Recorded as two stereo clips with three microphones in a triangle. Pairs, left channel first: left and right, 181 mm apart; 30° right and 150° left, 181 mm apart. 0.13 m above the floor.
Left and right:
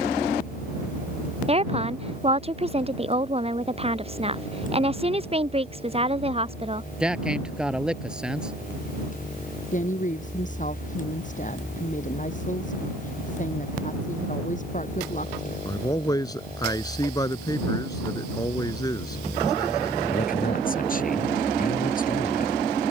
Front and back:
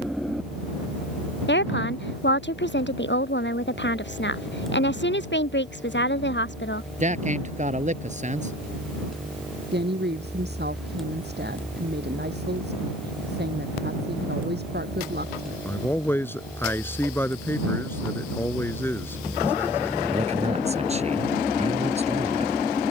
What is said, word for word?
Thereupon, Walter presented the old woman with a pound of snuff, and as soon as Brain Breeks was out of the hospital... Jack ain't got a lick of sense. Danny Reeves himself came instead and made a nice little speech, saying that Patsy had always brought good luck to her. I've always, I see by the papers that it always is. Look at that, said she.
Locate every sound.
1.5 s a woman speaking: 35° right; by 6.9 s 30° right
7.0 s a man speaking: 175° right
9.7 s a woman speaking: 135° left
15.7 s a man speaking: 40° left
20.1 s a man speaking: 110° left